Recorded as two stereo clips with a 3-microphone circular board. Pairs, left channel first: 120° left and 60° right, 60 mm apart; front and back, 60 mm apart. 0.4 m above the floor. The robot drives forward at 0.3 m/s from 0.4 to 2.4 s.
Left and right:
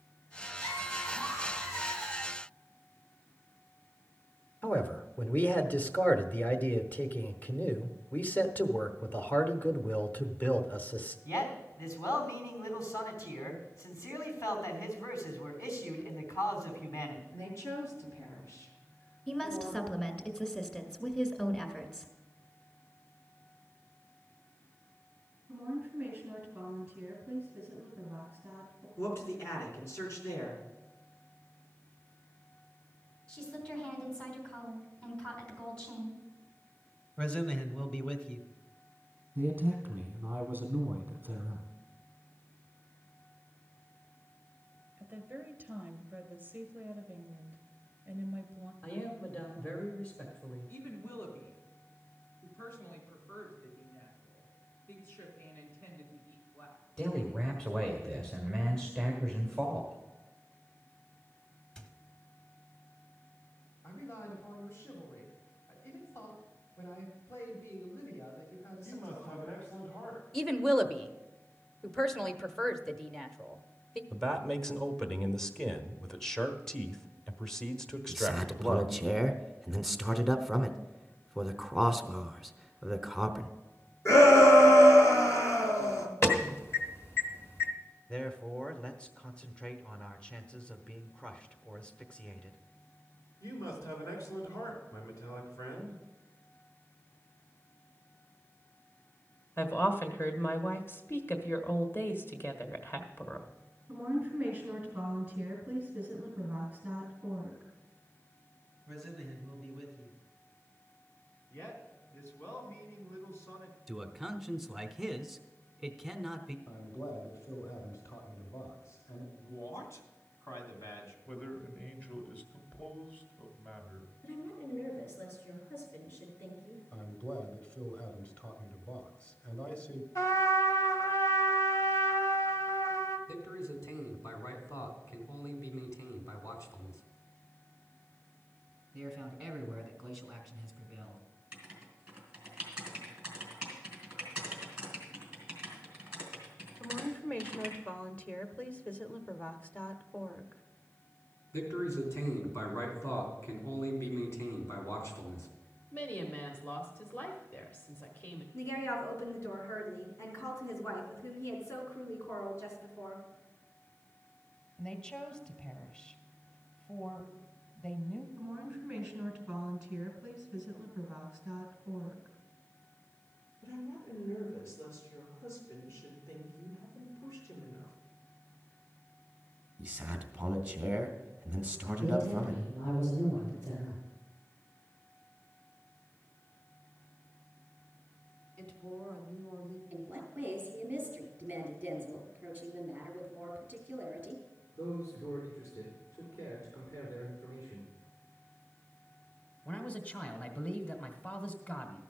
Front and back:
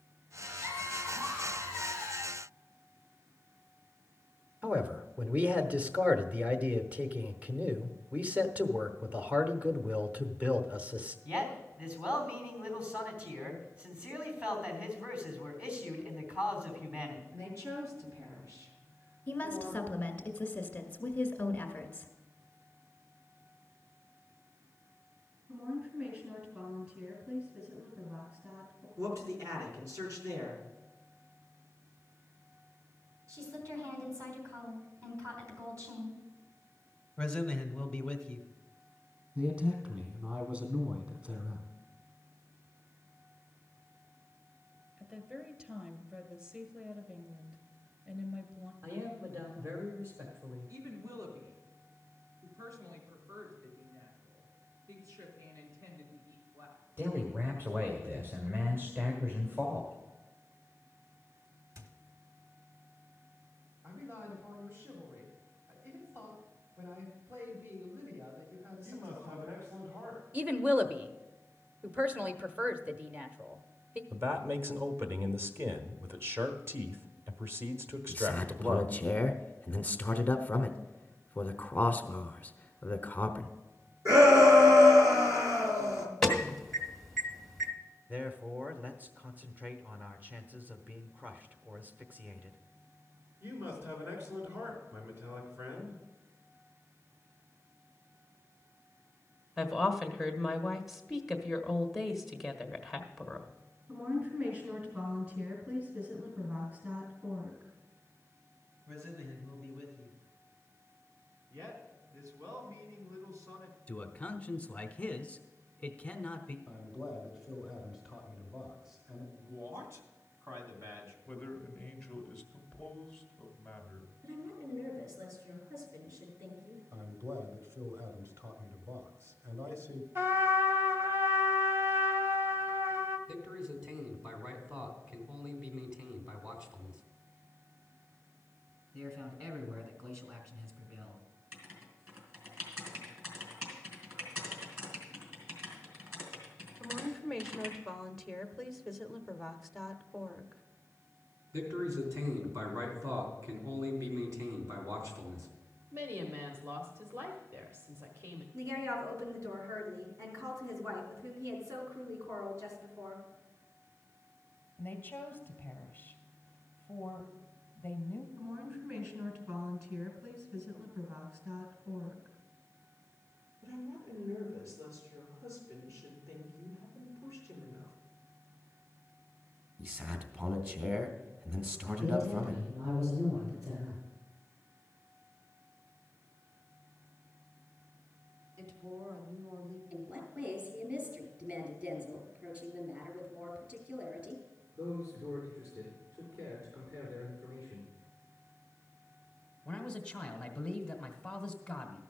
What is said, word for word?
However, when we had discarded the idea of taking a canoe, we set to work with a hearty goodwill to build a system. Yet, this well-meaning little sonneteer sincerely felt that his verses were issued in the cause of humanity. And they chose to perish. He must or... supplement its assistance with his own efforts. For more information or to volunteer, please visit LibriVox. Go up to the attic and search there. She slipped her hand inside her collar and caught at the gold chain. Razumihin will be with you. They attacked me, and I was annoyed thereat. At that very time, Fred was safely out of England, and in my blunt... I am, Madame, very respectfully. Even Willoughby, who personally prefers to be natural, thinks Chopin intended to eat flat. Dilly raps away at this, and man staggers and falls. Upon your chivalry. I even thought when I played being Olivia that you had You must have an excellent heart. Even Willoughby, who personally prefers the D-natural. The bat makes an opening in the skin with its sharp teeth and proceeds to extract he sat the blood. Upon a chair and then started up from it for the crossbars of the carpet. Therefore, let's concentrate on our chances of being crushed or asphyxiated. You must have an excellent heart, my metallic friend. I've often heard my wife speak of your old days together at Hatboro. For more information or to volunteer, please visit LibriVox dot org. Razumihin will be with you. Yet, this well-meaning little sonnet... To a conscience like his, it cannot be... I'm glad Phil Adams taught me to box. And what? Cried the badge. Whether an angel is composed of matter. But I'm rather nervous lest your husband should think you. I'm glad that Phil Adams taught me to box, and I say... Victories attained by right thought can only be maintained by watchfulness. They are found everywhere that glacial action has prevailed. For more information or to volunteer, please visit LibriVox dot org. Victories attained by right thought can only be maintained by watchfulness. Many a man's lost his life there since I came in. Ligariov opened the door hurriedly and called to his wife, with whom he had so cruelly quarreled just before. And they chose to perish, for they knew. For more information or to volunteer, please visit LibriVox dot org. But I'm rather nervous lest your husband should think you haven't pushed him enough. He sat upon a chair and then started up from it. I was annoyed at that. It bore a new orlean. In what way is he a mystery? Demanded Denzil, approaching the matter with more particularity. Those who are interested should care to compare their information. When I was a child, I believed that my father's garden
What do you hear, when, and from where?
0.6 s laughter: 140° left, 6.5 m
4.6 s a man speaking: 145° left, 0.9 m
11.2 s a man speaking: 120° left, 3.5 m
17.3 s a woman speaking: 155° left, 6 m
19.3 s a woman speaking: 55° left, 1.7 m
25.5 s a woman speaking: 125° right, 3 m
29.0 s a man speaking: 160° left, 4.5 m
33.3 s a woman speaking: 165° right, 4 m
37.2 s a man speaking: 65° left, 1.0 m
39.4 s a man speaking: 115° right, 3 m
45.0 s a woman speaking: 110° right, 2.0 m
48.8 s a man speaking: straight behind, 1.6 m
50.7 s a woman speaking: 175° left, 3.5 m
57.0 s a man speaking: 165° right, 1.9 m
61.8 s a squeak: 165° right, 1.1 m
63.8 s a man speaking: 145° left, 2.5 m
68.8 s a man speaking: 175° left, 2.5 m
70.3 s a woman speaking: 160° right, 0.8 m
74.1 s a man speaking: 160° right, 1.1 m
78.1 s a man speaking: 30° left, 0.9 m
84.0 s a shout: 160° left, 5 m
86.2 s an alarm: 90° left, 1.5 m
88.1 s a man speaking: straight behind, 0.9 m
93.4 s a man speaking: 135° left, 4.5 m
99.6 s a woman speaking: 95° left, 1.4 m
103.9 s a woman speaking: 125° right, 3 m
108.9 s a man speaking: 155° right, 3.5 m
111.5 s a man speaking: 165° left, 3.5 m
113.9 s a man speaking: 25° left, 0.9 m
116.7 s a man speaking: 110° left, 2 m
119.3 s a man speaking: 150° left, 2.5 m
121.3 s a man speaking: 75° left, 1.6 m
124.2 s a woman speaking: 175° left, 5.5 m
126.9 s a man speaking: 175° right, 1.6 m
130.2 s a trumpet: 140° left, 1.0 m
133.3 s a man speaking: 115° left, 2.5 m
138.9 s a man speaking: 140° right, 3 m
141.5 s writing: 135° right, 3.5 m
146.8 s a woman speaking: 95° left, 0.8 m
151.5 s a man speaking: 160° left, 3.5 m
155.9 s a woman speaking: 165° left, 1.3 m
158.5 s a woman speaking: 160° left, 4 m
164.8 s a woman speaking: 50° left, 2.0 m
168.4 s a woman speaking: 135° right, 3.5 m
173.6 s a woman speaking: 165° left, 6.5 m
179.8 s a man speaking: 125° right, 2.0 m
182.0 s a man speaking: 170° left, 7 m
188.6 s a woman speaking: 175° right, 3.5 m
189.9 s a woman speaking: 120° right, 4 m
194.8 s a man speaking: 140° left, 4.5 m
199.7 s a man speaking: 70° left, 1.2 m